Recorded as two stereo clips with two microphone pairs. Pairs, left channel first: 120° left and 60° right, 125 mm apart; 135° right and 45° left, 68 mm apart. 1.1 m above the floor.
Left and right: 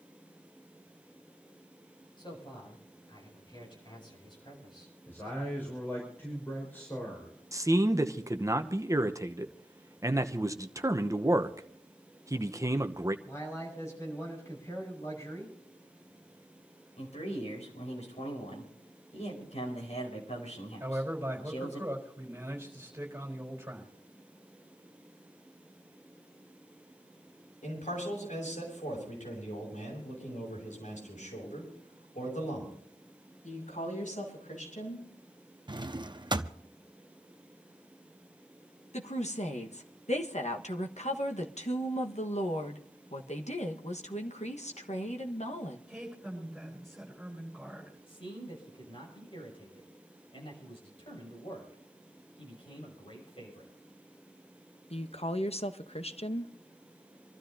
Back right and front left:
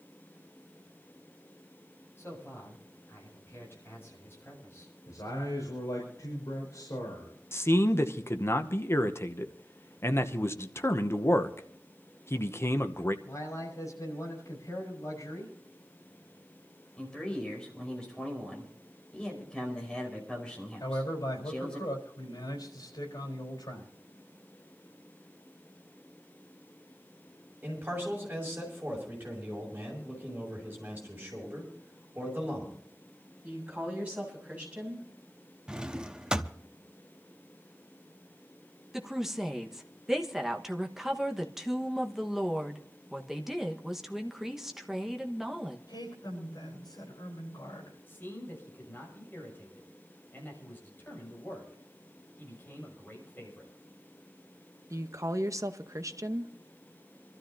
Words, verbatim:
So far, I have appeared to answer his purpose. His eyes were like two bright stars. Seeing that he could not be irritated, and that he was determined to work, he became a great... My life has been one of comparative luxury. In three years, when he was twenty-one, he had become the head of a publishing house. However, by hook or crook, we managed to stick on the old track. In parcels as set forth, returned the old man, looking over his master's shoulder, or the lawn. You call yourself a Christian? The Crusades. They set out to recover the tomb of the Lord. What they did was to increase trade and knowledge. Take them then, said Ermengarde. Seeing that he could not be irritated, and that he was determined to work, he became a great favorite. You call yourself a Christian?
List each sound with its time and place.
2.2 s a man speaking: 170° left, 8.5 m
5.1 s a man speaking: 165° right, 4.5 m
7.5 s a man speaking: 110° right, 0.9 m
13.2 s a man speaking: 175° right, 5.5 m
17.0 s a man speaking: 145° left, 5 m
20.8 s a man speaking: 130° right, 4 m
27.6 s a man speaking: 110° left, 7 m
33.4 s a woman speaking: 115° left, 6.5 m
35.7 s a drawer: 30° right, 0.6 m
38.9 s a woman speaking: 130° left, 1.3 m
45.9 s a woman speaking: 150° right, 9.5 m
48.1 s a man speaking: 165° left, 6.5 m
54.9 s a woman speaking: 80° left, 0.9 m